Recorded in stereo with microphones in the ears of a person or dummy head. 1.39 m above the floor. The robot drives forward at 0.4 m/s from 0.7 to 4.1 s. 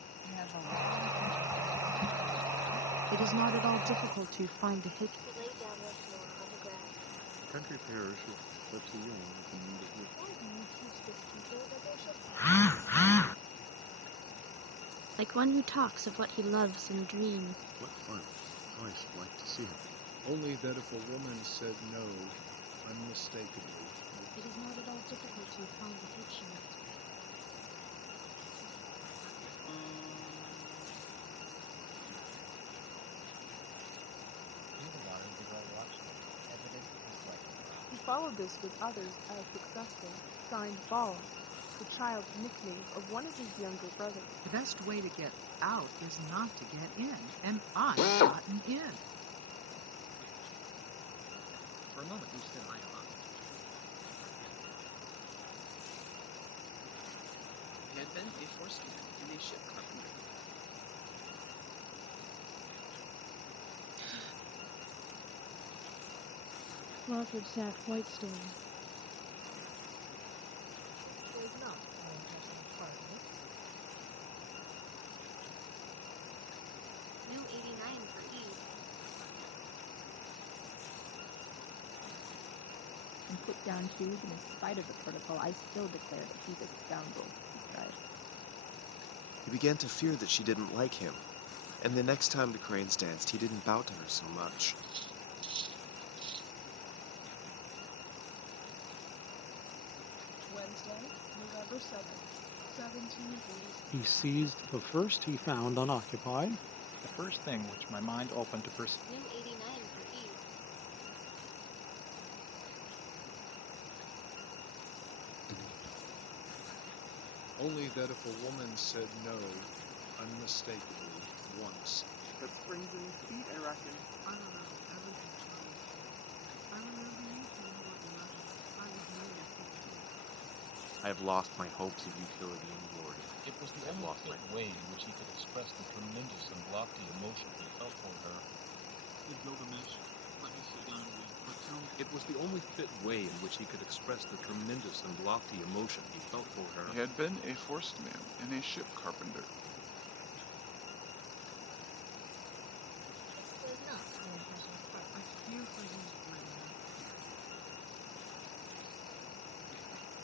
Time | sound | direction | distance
0.2 | a woman speaking | 50° left (ahead or behind) | ?
3.1 | a woman speaking | 70° right (ahead or behind) | ?
5.3 | a woman speaking | 10° right (ahead or behind) | ?
7.4 | a man speaking | 60° right (ahead or behind) | ?
10.2 | a woman speaking | 60° left (ahead or behind) | ?
12.3 | a phone buzzing | 10° left (ahead or behind) | ?
15.2 | a woman speaking | 70° right (ahead or behind) | ?
17.8 | a man speaking | 20° right (ahead or behind) | ?
20.2 | a man speaking | 50° right (ahead or behind) | ?
24.4 | a woman speaking | 35° left (ahead or behind) | ?
29.7 | a guitar | 30° left (ahead or behind) | ?
34.8 | a man speaking | 45° right (ahead or behind) | ?
37.9 | a woman speaking | 15° left (ahead or behind) | ?
44.5 | a woman speaking | 75° right (ahead or behind) | ?
48.0 | a drill | 55° left (ahead or behind) | ?
52.0 | a man speaking | centre (ahead or behind) | ?
57.9 | a man speaking | 60° left (ahead or behind) | ?
64.0 | a gasp | 70° right (ahead or behind) | ?
67.1 | a woman speaking | 5° left (ahead or behind) | ?
71.0 | a woman speaking | 60° right (ahead or behind) | ?
77.3 | a woman speaking | 80° right | ?
83.3 | a woman speaking | 60° left (ahead or behind) | ?
89.5 | a man speaking | 85° left | ?
94.8 | cutlery clinking | 25° right (ahead or behind) | ?
100.5 | a woman speaking | 30° left (ahead or behind) | ?
103.9 | a man speaking | 15° left (ahead or behind) | ?
107.0 | a man speaking | 15° left (ahead or behind) | ?
109.1 | a woman speaking | 40° left (ahead or behind) | ?
115.5 | a cupboard door | 80° left | ?
117.6 | a man speaking | 60° left (ahead or behind) | ?
122.4 | a woman speaking | 10° left (ahead or behind) | ?
124.2 | a woman speaking | 55° right (ahead or behind) | ?
131.0 | a man speaking | 5° right (ahead or behind) | ?
133.4 | a man speaking | 30° right (ahead or behind) | ?
139.3 | a man speaking | 30° right (ahead or behind) | ?
142.0 | a man speaking | 70° left (ahead or behind) | ?
146.9 | a man speaking | 5° right (ahead or behind) | ?
153.4 | a woman speaking | 50° right (ahead or behind) | ?
155.1 | a woman speaking | 70° left (ahead or behind) | ?